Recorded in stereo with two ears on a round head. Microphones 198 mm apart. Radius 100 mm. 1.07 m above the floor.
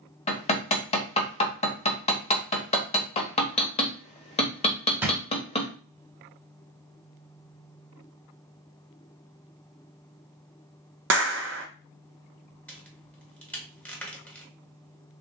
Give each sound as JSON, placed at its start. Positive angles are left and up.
{"t": 0.3, "sound": "hammering", "side_deg": 30, "distance_m": 0.9}
{"t": 5.0, "sound": "a drawer", "side_deg": -10, "distance_m": 0.9}
{"t": 11.1, "sound": "a clap", "side_deg": -60, "distance_m": 0.7}
{"t": 12.7, "sound": "a crack", "side_deg": 10, "distance_m": 1.2}